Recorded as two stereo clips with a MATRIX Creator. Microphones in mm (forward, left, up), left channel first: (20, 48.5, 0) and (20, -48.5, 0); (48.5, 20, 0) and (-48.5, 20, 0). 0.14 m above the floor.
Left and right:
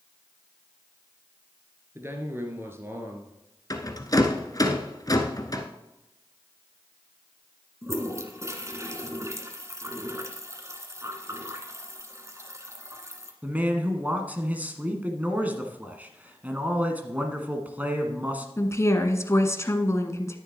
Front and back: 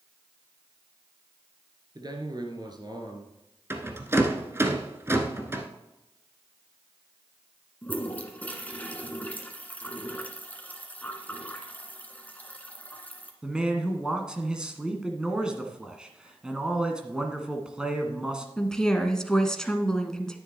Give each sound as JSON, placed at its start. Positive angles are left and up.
{"t": 1.9, "sound": "a man speaking", "azimuth_deg": -150, "distance_m": 2.0}
{"t": 3.7, "sound": "a rattle", "azimuth_deg": 120, "distance_m": 1.2}
{"t": 7.8, "sound": "a toilet flushing", "azimuth_deg": -65, "distance_m": 1.6}
{"t": 13.4, "sound": "a man speaking", "azimuth_deg": -120, "distance_m": 1.4}
{"t": 18.6, "sound": "a woman speaking", "azimuth_deg": 75, "distance_m": 1.2}